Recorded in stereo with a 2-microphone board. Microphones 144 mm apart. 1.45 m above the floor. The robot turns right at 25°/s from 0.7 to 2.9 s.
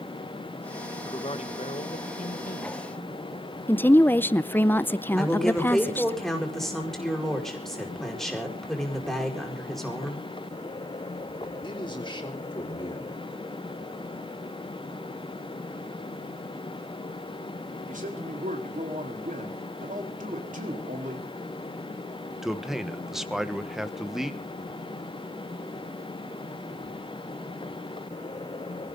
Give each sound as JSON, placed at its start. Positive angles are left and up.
{"t": 1.0, "sound": "a man speaking", "azimuth_deg": 35, "distance_m": 1.2}
{"t": 3.7, "sound": "a woman speaking", "side_deg": 15, "distance_m": 0.5}
{"t": 5.2, "sound": "a woman speaking", "side_deg": 0, "distance_m": 5.5}
{"t": 11.6, "sound": "a man speaking", "side_deg": 30, "distance_m": 3.5}
{"t": 17.9, "sound": "a man speaking", "side_deg": -60, "distance_m": 4.0}
{"t": 22.4, "sound": "a man speaking", "side_deg": 0, "distance_m": 1.4}